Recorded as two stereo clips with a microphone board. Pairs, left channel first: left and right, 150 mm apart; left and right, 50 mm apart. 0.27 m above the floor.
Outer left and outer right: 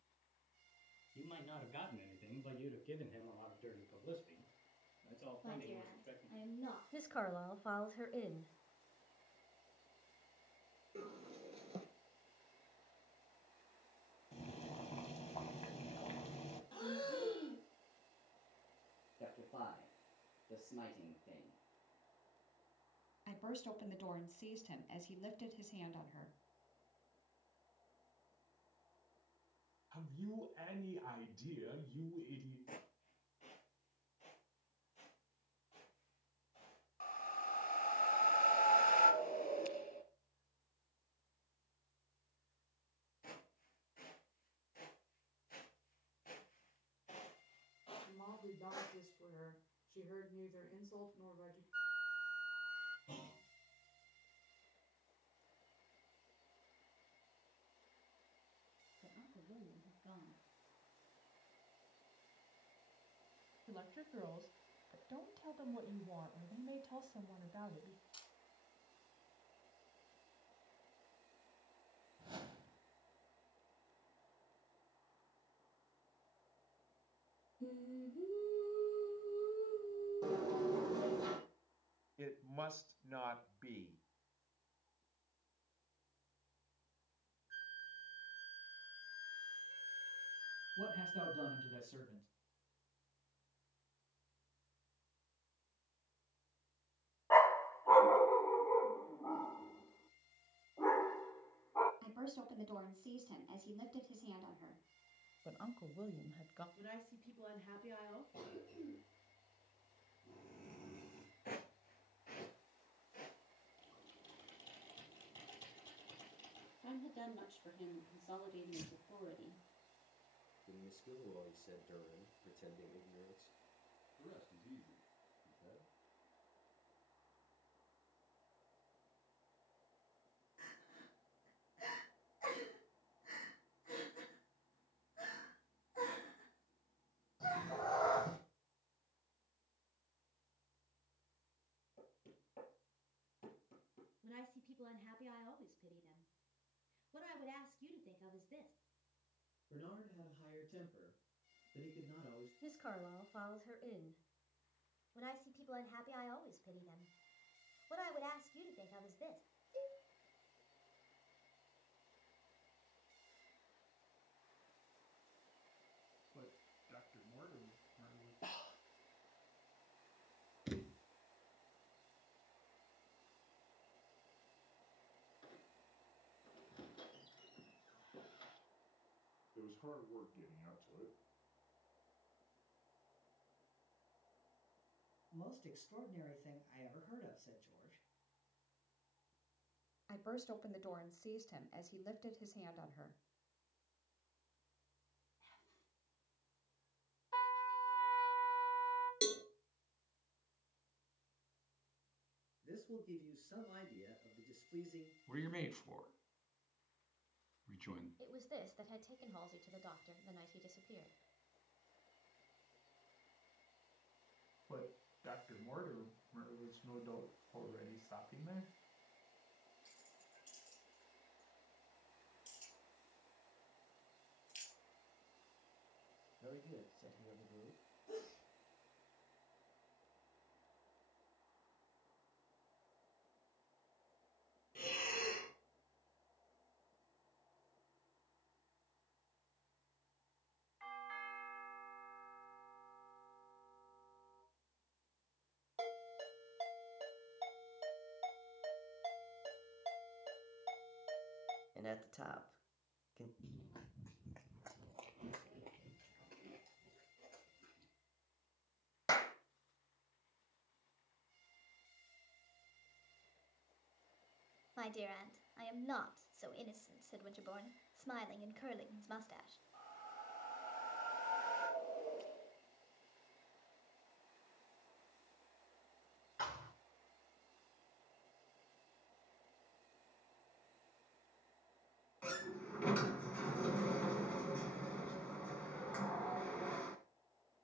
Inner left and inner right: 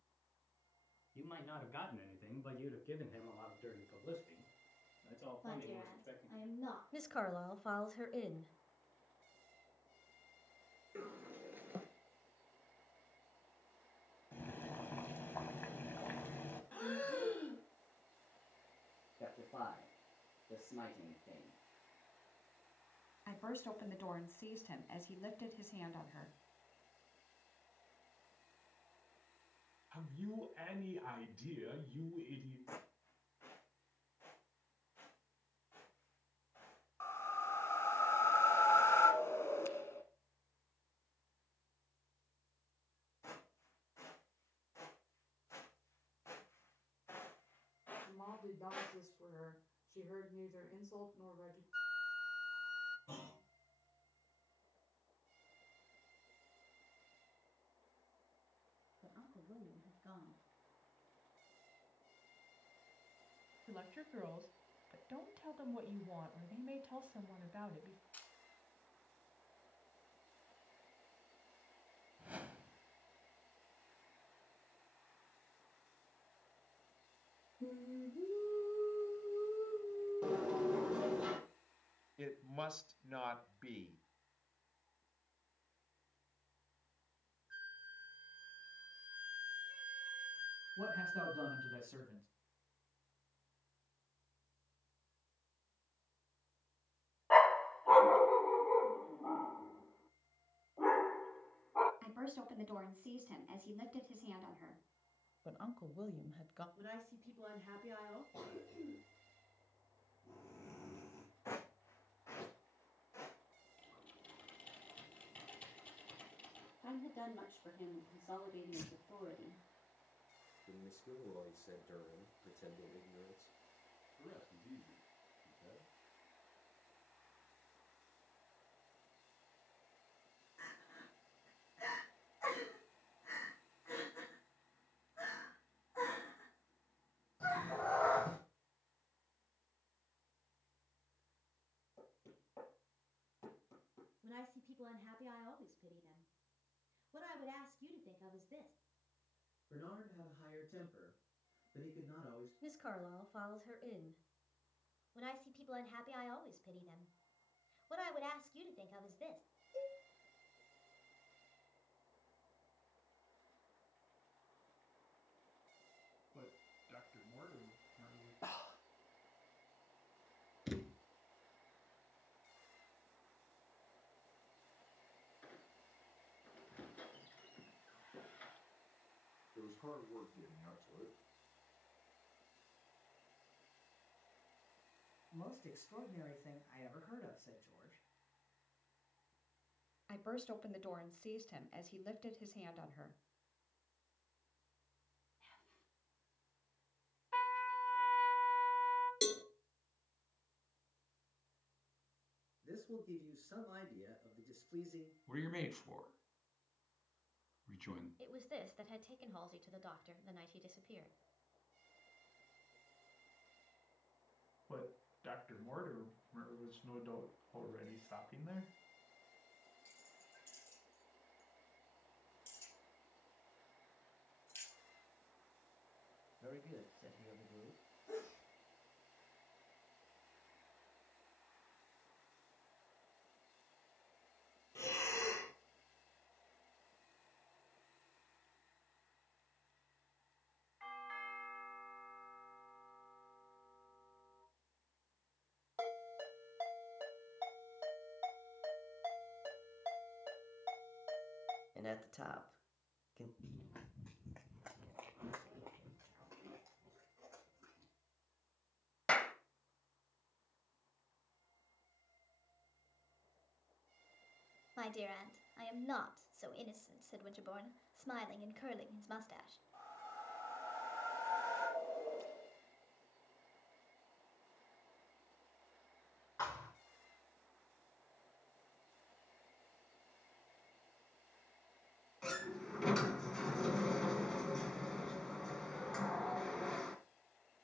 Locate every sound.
1.1 s a man speaking: 50° left (ahead or behind), 2.5 m; by 6.4 s 70° left (ahead or behind), 7 m
5.4 s a woman speaking: 75° left (ahead or behind), 5.5 m
6.9 s a woman speaking: 10° left (ahead or behind), 1.0 m
10.9 s a bird: 45° right (ahead or behind), 1.7 m
14.3 s boiling: 50° left (ahead or behind), 1.2 m
16.7 s breathing: 35° left (ahead or behind), 1.4 m
19.2 s a man speaking: 55° left (ahead or behind), 5 m
23.3 s a woman speaking: 55° left (ahead or behind), 1.5 m
29.9 s a man speaking: 30° right (ahead or behind), 2 m
32.7 s footsteps: 65° left (ahead or behind), 0.9 m; by 36.8 s 45° left (ahead or behind), 7.5 m
37.0 s a whoosh: 65° left (ahead or behind), 1.1 m
43.2 s footsteps: 75° left (ahead or behind), 4 m; by 49.0 s 20° left (ahead or behind), 2 m
48.0 s a woman speaking: 80° left, 9 m
51.7 s a flute: 10° right (ahead or behind), 0.7 m
53.1 s a clunk: 65° left (ahead or behind), 6 m
59.0 s a woman speaking: 65° right (ahead or behind), 4 m
63.7 s a woman speaking: 30° right (ahead or behind), 1.5 m
68.1 s a camera shutter: 35° left (ahead or behind), 1.6 m
72.2 s a whoosh: 30° right (ahead or behind), 0.7 m
77.6 s singing: 70° left (ahead or behind), 4.5 m
80.2 s a sliding door: 25° right (ahead or behind), 2.5 m
82.2 s a woman speaking: 15° right (ahead or behind), 1.2 m
87.5 s a flute: 25° right (ahead or behind), 3.5 m
90.8 s a man speaking: 45° right (ahead or behind), 2 m
97.3 s a dog barking: 20° left (ahead or behind), 0.5 m
102.0 s a woman speaking: 35° right (ahead or behind), 2.5 m
105.5 s a woman speaking: 5° left (ahead or behind), 0.9 m
106.8 s a woman speaking: 70° right (ahead or behind), 4.5 m
108.3 s a cough: 75° left (ahead or behind), 7 m
111.5 s footsteps: 75° left (ahead or behind), 1.4 m
113.8 s typing on a keyboard: 30° left (ahead or behind), 3.5 m
116.8 s a woman speaking: 50° left (ahead or behind), 8 m
118.7 s tearing paper: 50° left (ahead or behind), 7.5 m
120.7 s a man speaking: 70° left (ahead or behind), 3.5 m
124.2 s a man speaking: 40° left (ahead or behind), 1.8 m
130.6 s crying: 65° left (ahead or behind), 6 m
137.4 s a cat meowing: 30° left (ahead or behind), 1.9 m
142.0 s knocking: 70° left (ahead or behind), 5 m
144.2 s a woman speaking: 70° right (ahead or behind), 4 m
149.7 s a man speaking: 60° left (ahead or behind), 3.5 m
152.6 s a woman speaking: 5° left (ahead or behind), 1.4 m
155.2 s a woman speaking: 20° left (ahead or behind), 1.3 m
159.7 s a cowbell: 85° right, 4.5 m
166.3 s a man speaking: 20° left (ahead or behind), 4 m
168.4 s breathing: 65° left (ahead or behind), 1.6 m
170.7 s a thud: centre (ahead or behind), 1.1 m
175.4 s a squeak: 35° left (ahead or behind), 2 m
179.6 s a man speaking: 65° left (ahead or behind), 6 m
185.3 s a man speaking: 55° left (ahead or behind), 2.5 m
190.1 s a woman speaking: 25° left (ahead or behind), 0.9 m
195.4 s whispering: 20° left (ahead or behind), 2.5 m
197.3 s a trumpet: 30° left (ahead or behind), 1.1 m
199.2 s a cowbell: 5° left (ahead or behind), 1.0 m
202.6 s a man speaking: 75° right (ahead or behind), 3.5 m
205.3 s a man speaking: 5° left (ahead or behind), 1.9 m
208.2 s a woman speaking: 25° right (ahead or behind), 1.2 m
214.7 s a man speaking: 20° left (ahead or behind), 2 m
219.8 s keys jangling: 55° left (ahead or behind), 5.5 m
226.4 s a man speaking: 35° right (ahead or behind), 1.4 m
228.1 s a sneeze: 65° left (ahead or behind), 7.5 m
234.8 s breathing: 80° left, 1.9 m
240.8 s a doorbell: centre (ahead or behind), 2.5 m
245.8 s a ringtone: 45° right (ahead or behind), 4.5 m
251.8 s a man speaking: 5° right (ahead or behind), 1.3 m
253.4 s running footsteps: 40° left (ahead or behind), 2 m; by 257.9 s 80° right, 4.5 m
259.1 s a clap: 25° left (ahead or behind), 0.9 m
264.8 s a woman speaking: centre (ahead or behind), 1.1 m
269.7 s a whoosh: 75° left (ahead or behind), 9 m
276.4 s a thud: 80° left, 9 m
282.2 s a sliding door: 10° left (ahead or behind), 2 m